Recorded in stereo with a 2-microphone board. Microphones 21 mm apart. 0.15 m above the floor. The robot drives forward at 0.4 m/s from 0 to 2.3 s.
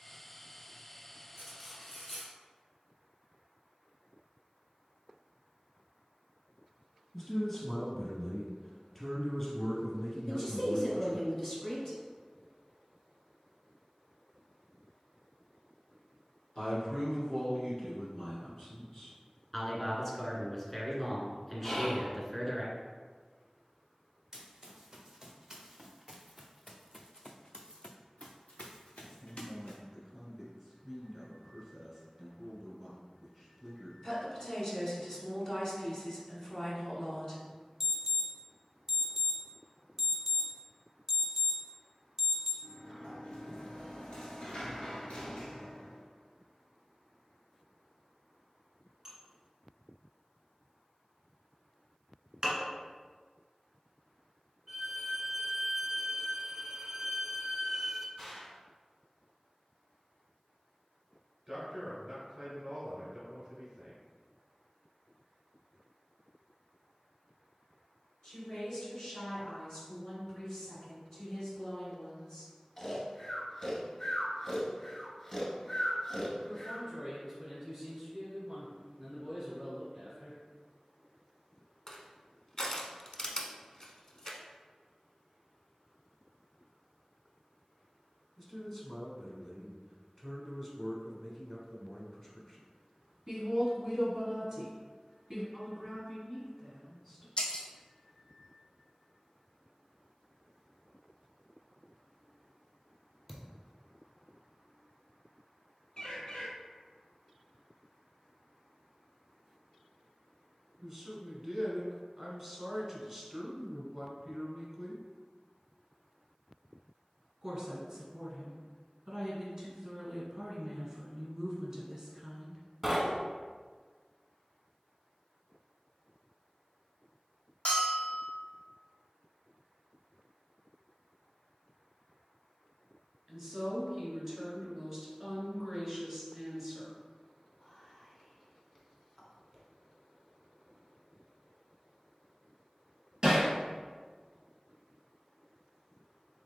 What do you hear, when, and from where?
1.4 s cutlery clinking: 15° left (ahead or behind), 1.2 m; by 2.4 s 20° left (ahead or behind), 1.0 m
7.1 s a man speaking: 15° left (ahead or behind), 1.9 m
10.3 s a woman speaking: 20° left (ahead or behind), 1.2 m
16.6 s a man speaking: 30° left (ahead or behind), 1.9 m
19.5 s a man speaking: 15° left (ahead or behind), 1.6 m
21.6 s whispering: 25° left (ahead or behind), 1.9 m
24.3 s running footsteps: 20° right (ahead or behind), 1.6 m; by 29.8 s 60° left (ahead or behind), 1.3 m
29.0 s a man speaking: centre (ahead or behind), 1.4 m
34.0 s a woman speaking: 30° left (ahead or behind), 1.3 m
37.8 s an alarm: 15° right (ahead or behind), 1.0 m
42.6 s a sliding door: 55° left (ahead or behind), 1.1 m
49.0 s dishes clattering: 20° right (ahead or behind), 1.3 m
54.7 s a violin: 15° right (ahead or behind), 0.5 m
58.2 s a gunshot: 20° left (ahead or behind), 0.9 m
61.5 s a man speaking: 15° right (ahead or behind), 1.9 m
68.2 s a woman speaking: 35° left (ahead or behind), 1.9 m
72.8 s snoring: 20° left (ahead or behind), 1.0 m
76.4 s a man speaking: 5° left (ahead or behind), 1.3 m
81.9 s crushing: 25° left (ahead or behind), 0.6 m
88.4 s a man speaking: 20° left (ahead or behind), 1.1 m
93.3 s a woman speaking: 10° right (ahead or behind), 1.4 m
95.5 s a woman speaking: 20° left (ahead or behind), 1.4 m
97.4 s breaking glass: 55° left (ahead or behind), 0.7 m
103.3 s a thud: 10° left (ahead or behind), 1.0 m
106.0 s a bird: 45° left (ahead or behind), 0.7 m
110.8 s a man speaking: 5° right (ahead or behind), 1.1 m
117.4 s a woman speaking: 20° right (ahead or behind), 1.3 m
122.8 s knocking: 10° right (ahead or behind), 0.8 m
127.7 s a bell: 60° left (ahead or behind), 1.4 m
133.3 s a woman speaking: 5° right (ahead or behind), 1.7 m
137.5 s whispering: 20° left (ahead or behind), 1.1 m
143.2 s hammering: 30° right (ahead or behind), 1.6 m